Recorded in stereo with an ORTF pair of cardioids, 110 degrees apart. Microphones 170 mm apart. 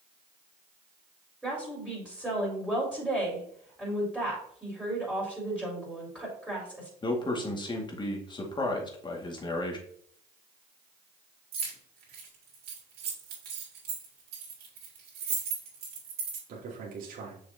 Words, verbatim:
Grass will be selling well today, and with that he hurried off to the jungle and cut grass as no person seemed to be surprised by his narration. Doctor Frank is trying.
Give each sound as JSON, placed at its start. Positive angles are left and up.
{"t": 1.4, "sound": "a woman speaking", "azimuth_deg": -5, "distance_m": 4.5}
{"t": 7.0, "sound": "a man speaking", "azimuth_deg": 25, "distance_m": 2.0}
{"t": 11.5, "sound": "keys jangling", "azimuth_deg": -65, "distance_m": 3.5}
{"t": 16.5, "sound": "a man speaking", "azimuth_deg": -55, "distance_m": 3.0}